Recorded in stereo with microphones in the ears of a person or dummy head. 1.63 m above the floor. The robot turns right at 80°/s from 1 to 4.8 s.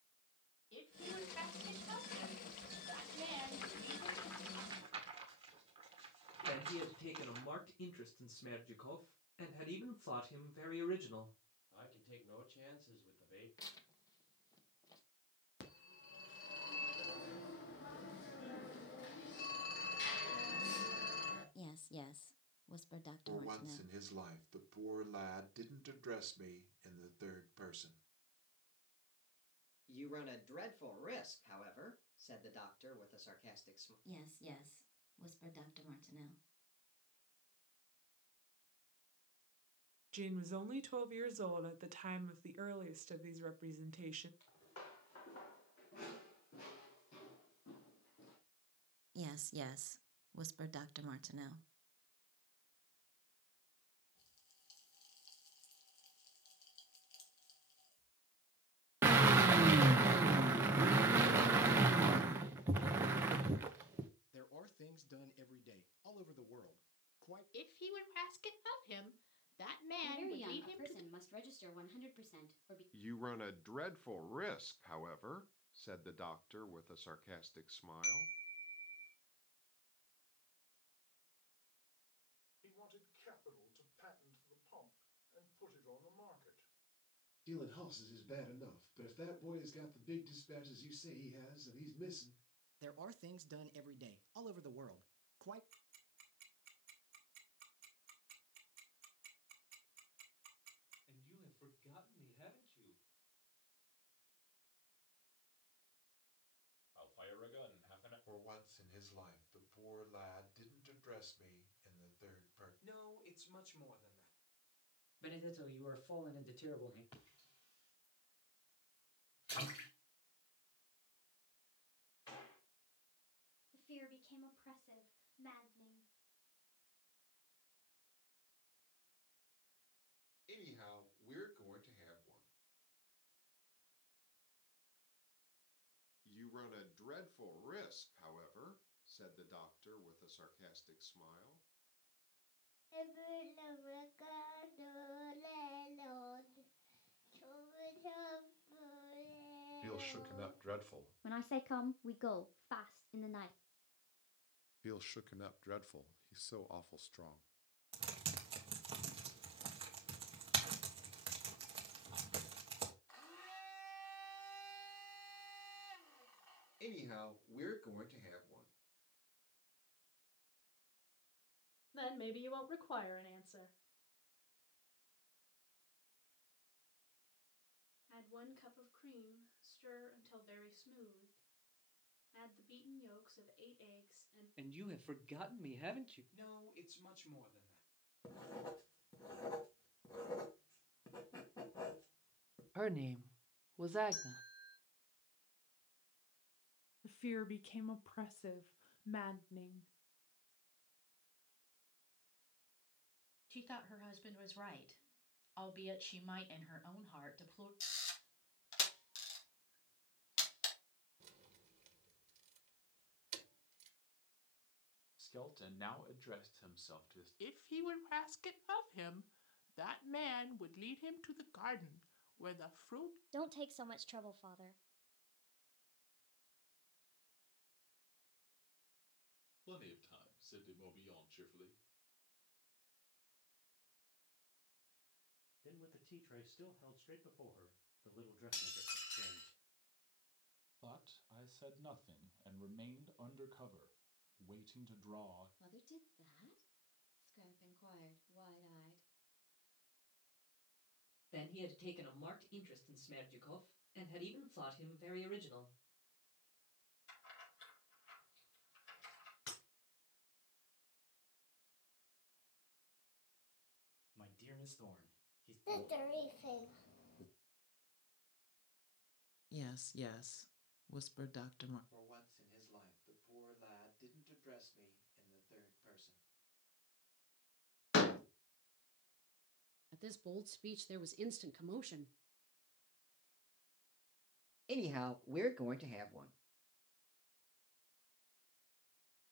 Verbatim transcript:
If you trust his custom, that man is and he had taken a marked interest in Smerdyakov, and had even thought him very original. I can take no chances with the bait. Yes, yes, whispered Doctor For Martineau. Once in his life, the poor lad didn't address me in the third person. You run a dreadful risk, however, said the doctor with a sarcastic smile. Yes, yes, whispered Doctor Martineau. Jane was only twelve years old at the time of the earliest of these representations. Yes, yes, whispered Doctor Martineau. There are things done every day, all over the world. Quite. If he would ask it of him, that man Very would young, lead him a person to... must register one hundred percent or be... You run a dreadful risk, however, said the doctor with a sarcastic smile. He wanted capital to patent the pump and put it on the market. Stealing horses is bad enough, but if that boy has got the big dispatches you say he has and he's missing... There are things done every day, all over the world. Quite... And you have forgotten me, haven't you? I'll fire a gun in half an hour. For once in his life, the poor lad didn't address me in the third person. No, it's much more than that. Benedetto, you are fallen into terrible hands. The fear became oppressive, maddening. Anyhow, we're going to have one. You run a dreadful risk, however, said the doctor with a sarcastic smile. Feels shooken up dreadful. When I say come, we go, fast, in the night. Feels shooken up dreadful. He's so awful strong. Anyhow, we're going to have one. Then maybe you won't require an answer. Add one cup of cream, stir until very smooth. Add the beaten yolks of eight eggs and... And you have forgotten me, haven't you? No, it's much more than that. Her name was Agna. The fear became oppressive, maddening. She thought her husband was right, albeit she might in her own heart deplore... Skelton now addressed himself to his... If he would ask it of him, that man would lead him to the garden, where the fruit... Don't take so much trouble, Father. Plenty of time, said de Morbihan cheerfully. Then with the tea tray still held straight before her, the little dressmaker grinned. But I said nothing and remained under cover, waiting to draw. Mother did that? Scamp inquired, wide-eyed. Then he had taken a marked interest in Smerdyakov, and had even thought him very original. My dear Miss Thorne, he's... The dirty thing. Yes, yes, whispered Doctor Mar... For once in his life, the poor lad didn't address me in the third person. At this bold speech, there was instant commotion. Anyhow, we're going to have one.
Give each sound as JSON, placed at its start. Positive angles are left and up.
{"t": 0.7, "sound": "a woman speaking", "azimuth_deg": 150, "distance_m": 4.5}
{"t": 3.6, "sound": "a rattle", "side_deg": 65, "distance_m": 1.6}
{"t": 6.5, "sound": "a man speaking", "side_deg": 75, "distance_m": 2.0}
{"t": 11.7, "sound": "a man speaking", "side_deg": 70, "distance_m": 3.5}
{"t": 13.6, "sound": "tearing paper", "side_deg": 20, "distance_m": 1.3}
{"t": 15.6, "sound": "a phone ringing", "side_deg": 55, "distance_m": 1.6}
{"t": 21.6, "sound": "a woman speaking", "side_deg": 25, "distance_m": 0.7}
{"t": 23.3, "sound": "a man speaking", "side_deg": -70, "distance_m": 1.4}
{"t": 29.9, "sound": "a man speaking", "side_deg": 40, "distance_m": 2.5}
{"t": 34.0, "sound": "a woman speaking", "side_deg": 10, "distance_m": 3.0}
{"t": 40.1, "sound": "a woman speaking", "side_deg": -40, "distance_m": 0.9}
{"t": 44.4, "sound": "footsteps", "side_deg": 30, "distance_m": 4.0}
{"t": 49.1, "sound": "a woman speaking", "side_deg": -65, "distance_m": 0.7}
{"t": 54.1, "sound": "a pop", "side_deg": 60, "distance_m": 2.5}
{"t": 59.0, "sound": "a drill", "side_deg": -15, "distance_m": 0.9}
{"t": 64.3, "sound": "a man speaking", "side_deg": 70, "distance_m": 1.2}
{"t": 67.5, "sound": "a woman speaking", "side_deg": 60, "distance_m": 1.5}
{"t": 70.0, "sound": "a woman speaking", "side_deg": 40, "distance_m": 2.5}
{"t": 72.9, "sound": "a man speaking", "side_deg": 0, "distance_m": 0.5}
{"t": 78.0, "sound": "a chime", "side_deg": 25, "distance_m": 1.3}
{"t": 82.6, "sound": "a man speaking", "side_deg": 70, "distance_m": 6.0}
{"t": 87.5, "sound": "a man speaking", "side_deg": 25, "distance_m": 4.5}
{"t": 92.8, "sound": "a man speaking", "side_deg": -75, "distance_m": 0.7}
{"t": 95.7, "sound": "ticking", "side_deg": -55, "distance_m": 2.0}
{"t": 101.1, "sound": "a man speaking", "side_deg": 30, "distance_m": 4.0}
{"t": 107.0, "sound": "a man speaking", "side_deg": 70, "distance_m": 6.0}
{"t": 108.3, "sound": "a man speaking", "side_deg": 85, "distance_m": 4.5}
{"t": 112.8, "sound": "a man speaking", "side_deg": 70, "distance_m": 3.5}
{"t": 115.2, "sound": "a man speaking", "side_deg": 75, "distance_m": 4.5}
{"t": 117.1, "sound": "a splash", "side_deg": 25, "distance_m": 3.0}
{"t": 122.3, "sound": "a gunshot", "side_deg": 20, "distance_m": 3.0}
{"t": 123.7, "sound": "a woman speaking", "side_deg": 55, "distance_m": 3.5}
{"t": 130.5, "sound": "a man speaking", "side_deg": 65, "distance_m": 5.5}
{"t": 136.2, "sound": "a man speaking", "side_deg": 60, "distance_m": 1.5}
{"t": 142.9, "sound": "singing", "side_deg": 15, "distance_m": 1.5}
{"t": 149.8, "sound": "a man speaking", "side_deg": 5, "distance_m": 2.5}
{"t": 151.2, "sound": "a woman speaking", "side_deg": 70, "distance_m": 0.7}
{"t": 154.8, "sound": "a man speaking", "side_deg": 50, "distance_m": 0.5}
{"t": 157.9, "sound": "typing on a keyboard", "side_deg": -25, "distance_m": 1.2}
{"t": 163.1, "sound": "a blender", "side_deg": 10, "distance_m": 2.0}
{"t": 166.8, "sound": "a man speaking", "side_deg": 50, "distance_m": 2.5}
{"t": 171.9, "sound": "a woman speaking", "side_deg": 25, "distance_m": 1.6}
{"t": 178.1, "sound": "a woman speaking", "side_deg": 70, "distance_m": 4.0}
{"t": 184.6, "sound": "a man speaking", "side_deg": -5, "distance_m": 1.3}
{"t": 186.3, "sound": "a man speaking", "side_deg": 45, "distance_m": 4.0}
{"t": 188.2, "sound": "writing", "side_deg": 20, "distance_m": 1.9}
{"t": 192.8, "sound": "a woman speaking", "side_deg": -10, "distance_m": 0.8}
{"t": 194.1, "sound": "a bell", "side_deg": 40, "distance_m": 4.5}
{"t": 197.0, "sound": "a woman speaking", "side_deg": 35, "distance_m": 0.5}
{"t": 203.5, "sound": "a woman speaking", "side_deg": 10, "distance_m": 2.5}
{"t": 207.8, "sound": "a camera shutter", "side_deg": 75, "distance_m": 3.0}
{"t": 211.2, "sound": "keys jangling", "side_deg": -40, "distance_m": 1.3}
{"t": 215.2, "sound": "a man speaking", "side_deg": 20, "distance_m": 1.6}
{"t": 217.4, "sound": "a woman speaking", "side_deg": 75, "distance_m": 0.8}
{"t": 223.3, "sound": "a woman speaking", "side_deg": -30, "distance_m": 0.6}
{"t": 229.7, "sound": "a man speaking", "side_deg": 55, "distance_m": 4.5}
{"t": 235.6, "sound": "a man speaking", "side_deg": 65, "distance_m": 1.8}
{"t": 238.5, "sound": "dishes clattering", "side_deg": 70, "distance_m": 2.0}
{"t": 240.8, "sound": "a man speaking", "side_deg": -25, "distance_m": 1.6}
{"t": 245.6, "sound": "a woman speaking", "side_deg": 65, "distance_m": 2.5}
{"t": 251.3, "sound": "a man speaking", "side_deg": 60, "distance_m": 4.0}
{"t": 257.1, "sound": "keys jangling", "side_deg": 70, "distance_m": 5.0}
{"t": 259.5, "sound": "breaking glass", "side_deg": 70, "distance_m": 5.0}
{"t": 264.1, "sound": "a man speaking", "side_deg": 55, "distance_m": 3.0}
{"t": 265.7, "sound": "a child speaking", "side_deg": 40, "distance_m": 1.1}
{"t": 269.5, "sound": "a woman speaking", "side_deg": 55, "distance_m": 0.7}
{"t": 271.9, "sound": "a man speaking", "side_deg": 55, "distance_m": 3.5}
{"t": 277.9, "sound": "a door slam", "side_deg": 70, "distance_m": 2.0}
{"t": 279.9, "sound": "a woman speaking", "side_deg": -40, "distance_m": 0.5}
{"t": 284.7, "sound": "a man speaking", "side_deg": 0, "distance_m": 0.7}